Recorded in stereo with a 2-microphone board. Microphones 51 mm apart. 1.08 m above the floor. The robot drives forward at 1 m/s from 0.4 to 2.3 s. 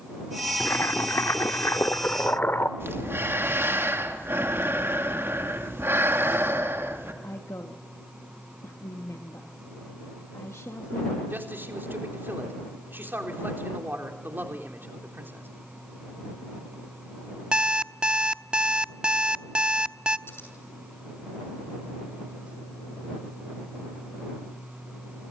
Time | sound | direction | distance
0.6 | boiling | 55° left (ahead or behind) | 1.3 m
2.8 | breathing | 55° right (ahead or behind) | 2.5 m
7.2 | a woman speaking | 75° left (ahead or behind) | 1.8 m
11.3 | a man speaking | 45° right (ahead or behind) | 3.5 m
17.5 | an alarm clock | 20° right (ahead or behind) | 0.6 m
20.3 | scissors | 50° left (ahead or behind) | 6 m